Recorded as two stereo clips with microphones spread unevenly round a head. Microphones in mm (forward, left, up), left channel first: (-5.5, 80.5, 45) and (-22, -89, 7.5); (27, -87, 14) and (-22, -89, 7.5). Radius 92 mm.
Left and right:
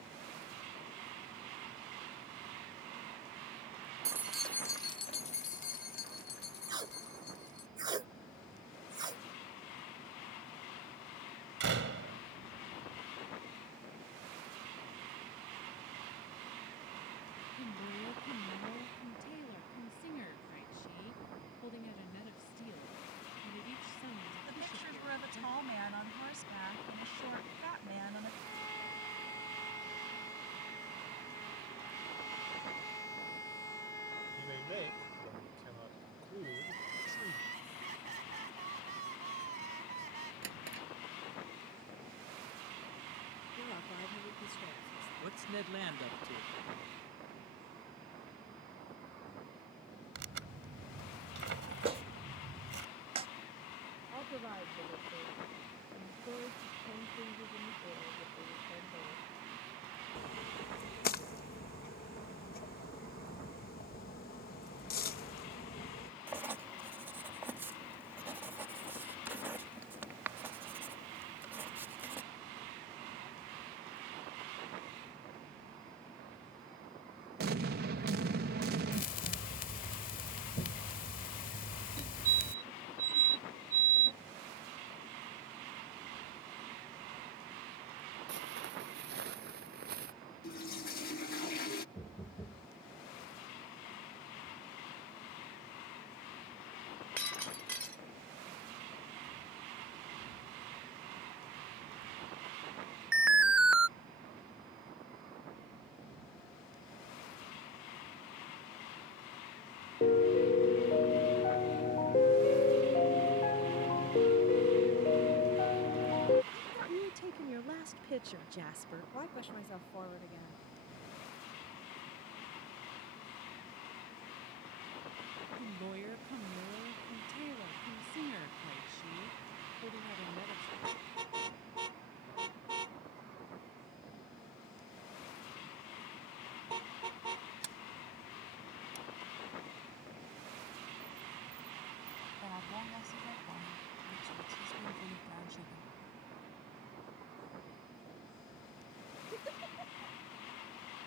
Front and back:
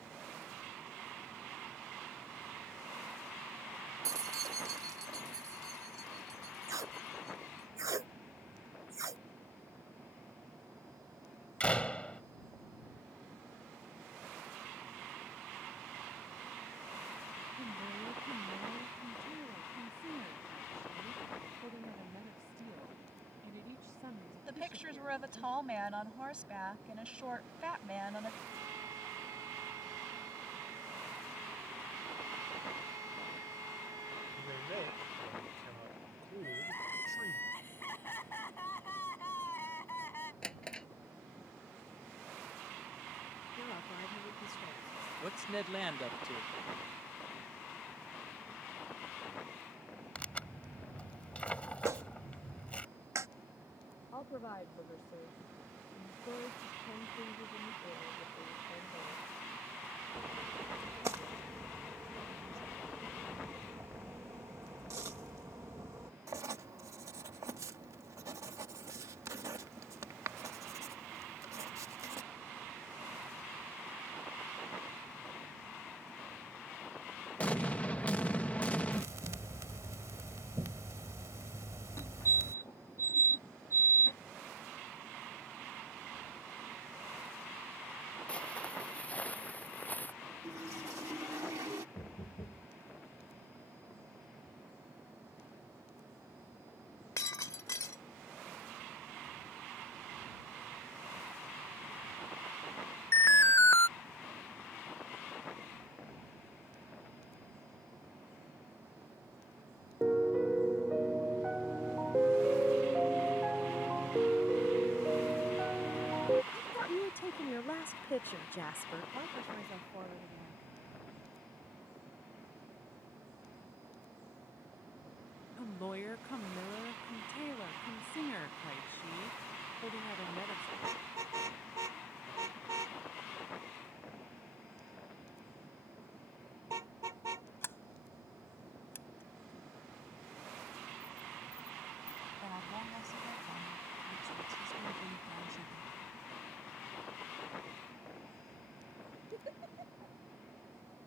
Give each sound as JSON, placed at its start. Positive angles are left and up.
{"t": 4.0, "sound": "keys jangling", "azimuth_deg": -175}
{"t": 6.7, "sound": "tape being pulled", "azimuth_deg": -165}
{"t": 11.6, "sound": "a door slam", "azimuth_deg": -65}
{"t": 17.6, "sound": "a woman speaking", "azimuth_deg": 130}
{"t": 24.5, "sound": "a woman speaking", "azimuth_deg": -105}
{"t": 28.4, "sound": "a violin", "azimuth_deg": 150}
{"t": 34.4, "sound": "a man speaking", "azimuth_deg": -165}
{"t": 36.4, "sound": "crying", "azimuth_deg": -40}
{"t": 40.4, "sound": "a drawer", "azimuth_deg": -70}
{"t": 43.6, "sound": "a woman speaking", "azimuth_deg": 20}
{"t": 45.2, "sound": "a man speaking", "azimuth_deg": -100}
{"t": 50.1, "sound": "tearing paper", "azimuth_deg": -60}
{"t": 51.9, "sound": "a clap", "azimuth_deg": -155}
{"t": 54.1, "sound": "a woman speaking", "azimuth_deg": -20}
{"t": 60.1, "sound": "a splash", "azimuth_deg": 125}
{"t": 66.3, "sound": "writing", "azimuth_deg": 180}
{"t": 77.4, "sound": "an explosion", "azimuth_deg": -60}
{"t": 78.9, "sound": "a thud", "azimuth_deg": 120}
{"t": 82.0, "sound": "a fire alarm", "azimuth_deg": -25}
{"t": 88.3, "sound": "footsteps", "azimuth_deg": -65}
{"t": 90.4, "sound": "a toilet flushing", "azimuth_deg": 115}
{"t": 92.0, "sound": "knocking", "azimuth_deg": 10}
{"t": 97.2, "sound": "breaking glass", "azimuth_deg": 10}
{"t": 103.1, "sound": "an alarm", "azimuth_deg": -5}
{"t": 110.0, "sound": "a piano", "azimuth_deg": 120}
{"t": 116.5, "sound": "a woman speaking", "azimuth_deg": -45}
{"t": 119.1, "sound": "a woman speaking", "azimuth_deg": 145}
{"t": 125.6, "sound": "a woman speaking", "azimuth_deg": -55}
{"t": 130.8, "sound": "a car horn", "azimuth_deg": -165}
{"t": 137.6, "sound": "a sliding door", "azimuth_deg": -40}
{"t": 142.4, "sound": "a woman speaking", "azimuth_deg": -165}
{"t": 149.3, "sound": "a giggle", "azimuth_deg": 170}